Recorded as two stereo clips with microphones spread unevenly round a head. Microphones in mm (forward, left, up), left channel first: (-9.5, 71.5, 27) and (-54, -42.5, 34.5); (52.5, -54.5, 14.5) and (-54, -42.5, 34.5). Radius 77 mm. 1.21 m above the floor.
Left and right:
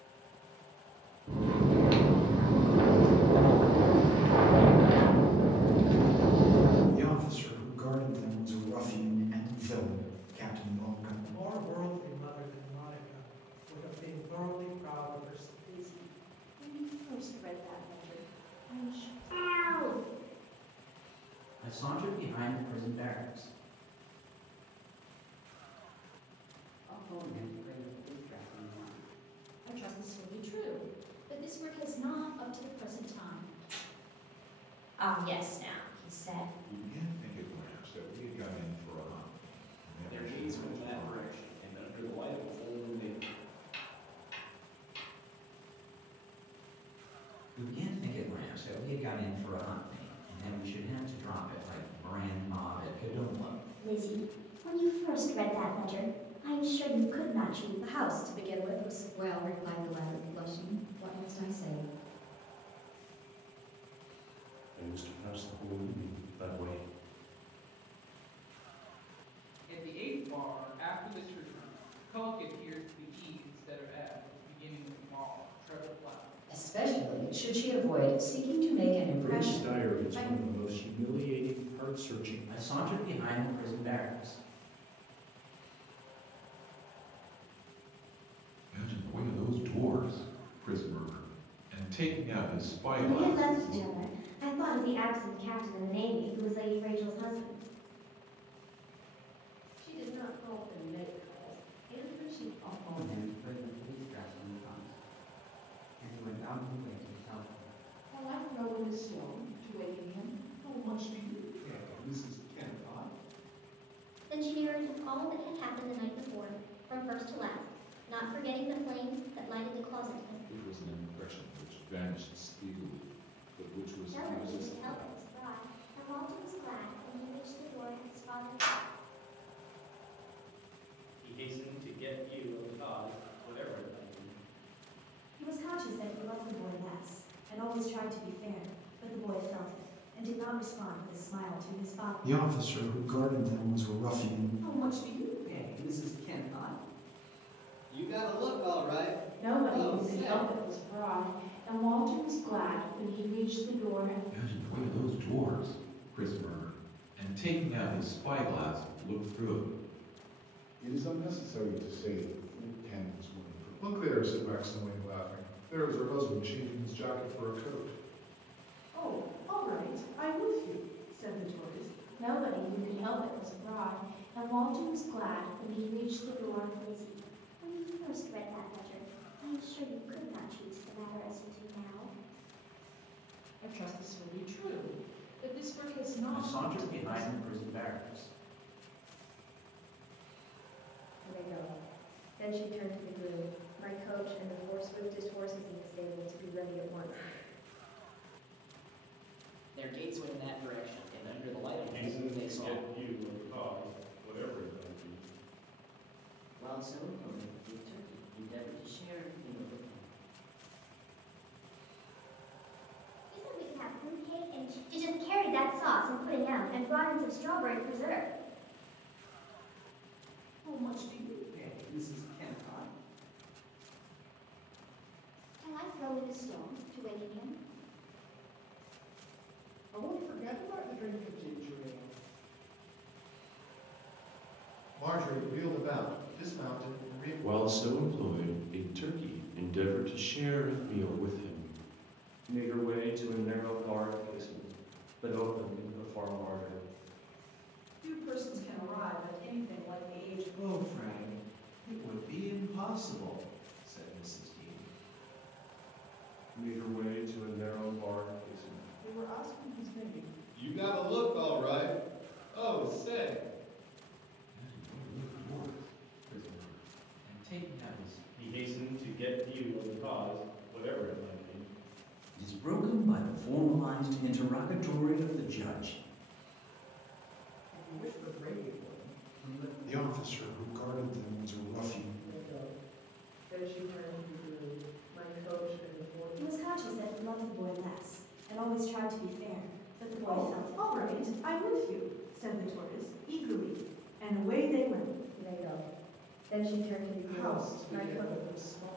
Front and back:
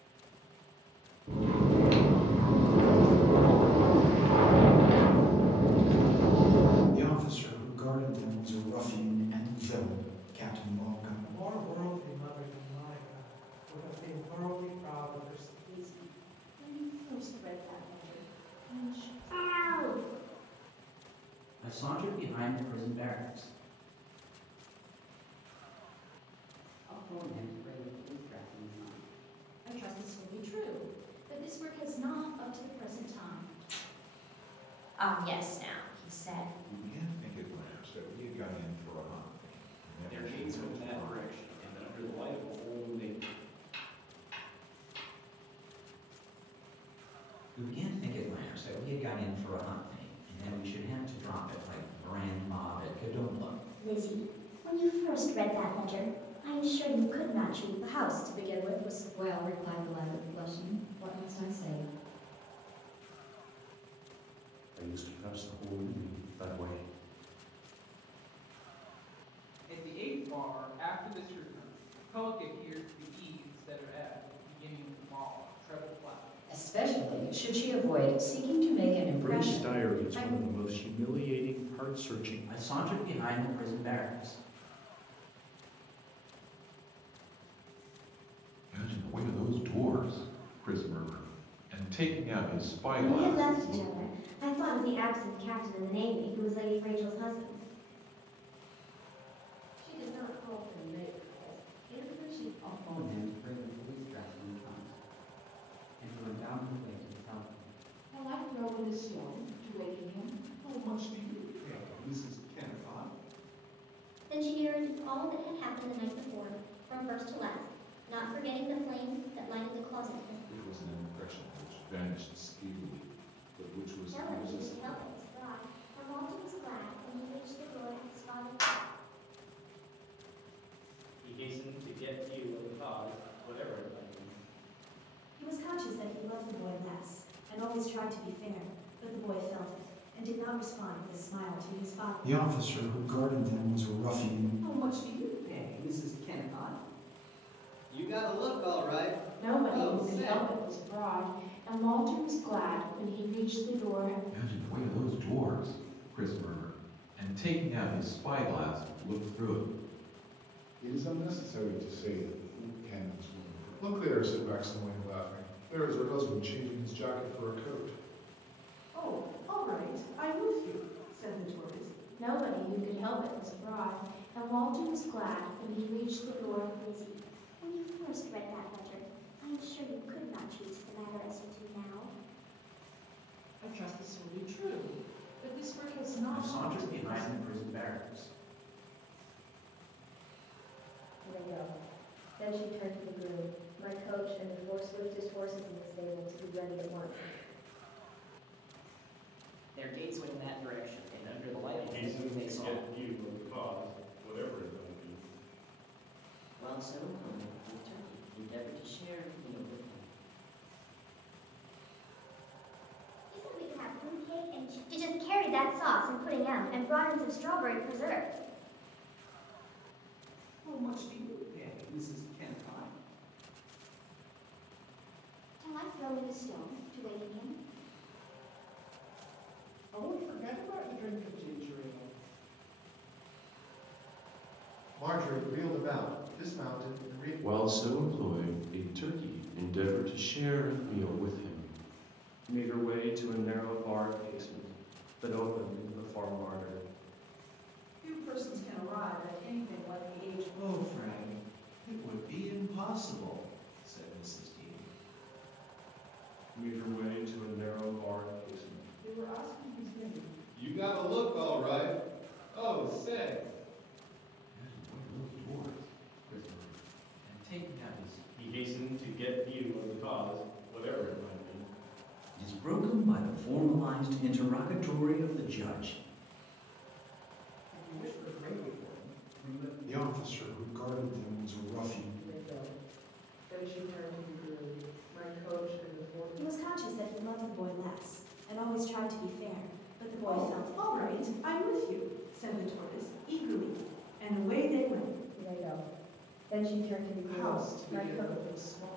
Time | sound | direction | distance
1.3 | snoring | 160° right | 0.7 m
6.9 | a man speaking | 40° right | 0.9 m
11.2 | a man speaking | 65° left | 1.2 m
15.6 | a woman speaking | 160° left | 0.6 m
19.2 | a cat meowing | 70° left | 0.7 m
21.6 | a man speaking | 15° left | 1.7 m
26.9 | a man speaking | 70° left | 0.8 m
29.6 | a woman speaking | 90° left | 0.8 m
33.6 | tearing paper | 30° right | 0.7 m
35.0 | a woman speaking | 85° right | 0.9 m
36.7 | a man speaking | 10° left | 1.0 m
40.1 | a man speaking | 70° left | 0.6 m
43.2 | footsteps | straight behind | 1.3 m
47.6 | a man speaking | 5° left | 1.4 m
53.8 | a woman speaking | 15° left | 1.0 m
57.8 | a woman speaking | 20° right | 0.6 m
59.1 | a woman speaking | 45° left | 0.9 m
64.8 | a man speaking | 135° right | 0.7 m
69.7 | a woman speaking | 70° left | 1.2 m
76.5 | a woman speaking | 15° left | 1.4 m
79.2 | a man speaking | 85° right | 0.5 m
82.5 | a man speaking | 60° right | 1.3 m
88.7 | a man speaking | 110° right | 0.7 m
93.0 | a woman speaking | 50° left | 0.7 m
99.8 | a woman speaking | 90° left | 1.0 m
102.6 | a man speaking | 10° left | 1.4 m
108.1 | a woman speaking | 40° left | 0.8 m
110.6 | a man speaking | 30° left | 1.0 m
114.3 | a woman speaking | 160° right | 0.8 m
120.5 | a man speaking | 40° left | 1.4 m
124.1 | a woman speaking | 60° left | 1.0 m
128.6 | a clap | 65° right | 0.7 m
131.2 | a man speaking | 50° left | 0.7 m
135.4 | a woman speaking | 20° right | 1.1 m
142.2 | a man speaking | 160° right | 1.1 m
144.6 | a man speaking | 85° left | 0.7 m
147.9 | a man speaking | 55° right | 0.8 m
149.4 | a woman speaking | 55° right | 1.0 m
154.3 | a man speaking | 55° left | 1.3 m
160.8 | a man speaking | 5° left | 0.9 m
163.8 | a man speaking | 5° right | 1.0 m
168.9 | a woman speaking | 25° left | 1.3 m
172.2 | a woman speaking | 65° right | 0.9 m
176.8 | a woman speaking | 55° right | 1.0 m
183.6 | a woman speaking | 105° left | 0.7 m
186.3 | a man speaking | 65° left | 0.7 m
191.2 | a woman speaking | 50° left | 0.6 m
197.1 | whispering | straight ahead | 1.1 m
199.8 | a man speaking | 120° right | 0.6 m
201.8 | a man speaking | 60° right | 1.0 m
206.6 | a man speaking | 35° right | 0.7 m
213.3 | a woman speaking | 35° left | 1.3 m
214.9 | a woman speaking | 85° right | 0.8 m
220.6 | a man speaking | 20° left | 0.9 m
225.6 | a woman speaking | 20° right | 0.7 m
229.9 | a woman speaking | 5° left | 0.9 m
235.0 | a man speaking | 75° left | 1.3 m
237.4 | a man speaking | 140° right | 0.5 m
242.5 | a man speaking | 50° right | 0.6 m
248.0 | a woman speaking | 65° left | 1.1 m
250.6 | a man speaking | 20° right | 1.1 m
256.6 | a man speaking | 5° left | 0.8 m
259.0 | a woman speaking | 125° left | 0.6 m
260.6 | a man speaking | 90° left | 0.8 m
264.5 | a man speaking | 20° left | 1.5 m
268.4 | a man speaking | 50° right | 1.1 m
272.4 | a man speaking | 50° left | 0.6 m
277.7 | a man speaking | 20° left | 1.6 m
279.9 | a man speaking | 75° left | 0.5 m
282.2 | a woman speaking | 70° right | 1.0 m
286.4 | a woman speaking | 55° right | 0.7 m
290.2 | a woman speaking | 15° right | 0.8 m
295.4 | a woman speaking | 55° left | 0.9 m
297.2 | a woman speaking | 60° right | 0.7 m